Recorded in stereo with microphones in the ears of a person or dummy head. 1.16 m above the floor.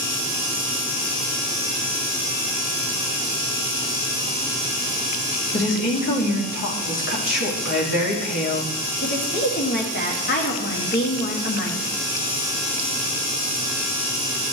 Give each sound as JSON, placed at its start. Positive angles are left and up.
{"t": 5.5, "sound": "a woman speaking", "side_deg": 60, "distance_m": 1.7}
{"t": 9.0, "sound": "a woman speaking", "side_deg": 55, "distance_m": 1.6}